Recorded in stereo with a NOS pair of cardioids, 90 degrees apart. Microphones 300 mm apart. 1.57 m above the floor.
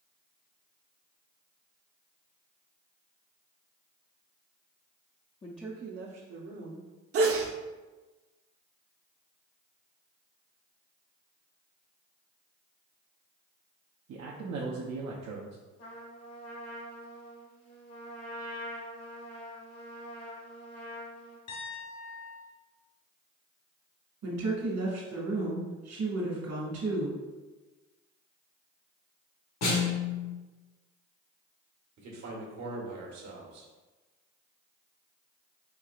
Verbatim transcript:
When Turkey left the room, The active metals in the electrodes when Turkey left the room, she would have gone too. We could find the corner by ourselves.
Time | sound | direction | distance
5.4 | a woman speaking | 25° left | 0.5 m
7.1 | a sneeze | 55° right | 0.8 m
14.1 | a man speaking | 65° right | 0.6 m
15.8 | a trumpet | 60° left | 1.4 m
21.5 | a piano | 65° left | 1.2 m
24.2 | a woman speaking | 65° right | 1.8 m
29.6 | a snare drum | 65° left | 1.5 m
32.0 | a man speaking | 70° right | 1.2 m